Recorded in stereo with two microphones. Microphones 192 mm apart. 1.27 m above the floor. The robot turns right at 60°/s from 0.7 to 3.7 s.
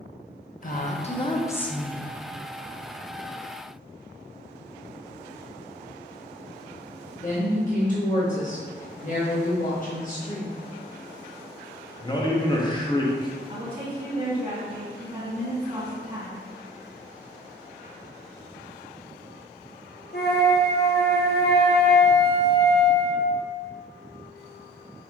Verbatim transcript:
God loves you. Then he came towards us, narrowly watching the street. Not even a shriek. I will take you there directly. You have a minute's loss of time.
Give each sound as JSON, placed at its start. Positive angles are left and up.
{"t": 0.6, "sound": "a woman speaking", "azimuth_deg": 110, "distance_m": 0.6}
{"t": 7.2, "sound": "a woman speaking", "side_deg": 45, "distance_m": 1.0}
{"t": 12.0, "sound": "a man speaking", "side_deg": 25, "distance_m": 0.9}
{"t": 13.5, "sound": "a woman speaking", "side_deg": -45, "distance_m": 1.4}
{"t": 20.1, "sound": "a flute", "side_deg": 60, "distance_m": 0.6}